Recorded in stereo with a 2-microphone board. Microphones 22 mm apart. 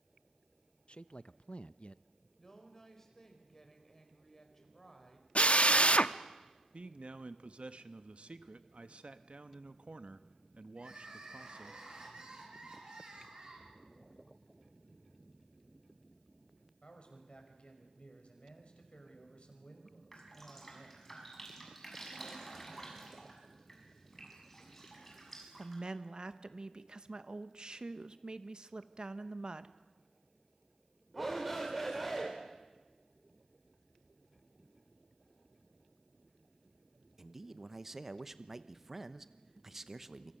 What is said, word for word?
Shaped like a plant, yet... No nice thing getting angry at your bride. Being now in possession of the secret, I sat down in a corner and watched the process. Bowers went back again with Mears and managed to ferry over some wind clothes and on land. The men laughed at me because my old shoes made me slip down in the mud. Indeed, when I say I wish we might be friends, I scarcely mean...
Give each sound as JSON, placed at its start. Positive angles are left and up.
{"t": 0.9, "sound": "a man speaking", "side_deg": 55, "distance_m": 0.5}
{"t": 2.4, "sound": "a woman speaking", "side_deg": 20, "distance_m": 4.5}
{"t": 5.3, "sound": "a drill", "side_deg": 70, "distance_m": 0.7}
{"t": 6.7, "sound": "a man speaking", "side_deg": -65, "distance_m": 1.0}
{"t": 10.8, "sound": "crying", "side_deg": -45, "distance_m": 7.5}
{"t": 16.8, "sound": "a man speaking", "side_deg": 55, "distance_m": 5.5}
{"t": 20.1, "sound": "dripping", "side_deg": 10, "distance_m": 6.5}
{"t": 25.6, "sound": "a woman speaking", "side_deg": -45, "distance_m": 1.2}
{"t": 31.1, "sound": "a shout", "side_deg": 0, "distance_m": 3.0}
{"t": 37.2, "sound": "a man speaking", "side_deg": -15, "distance_m": 0.9}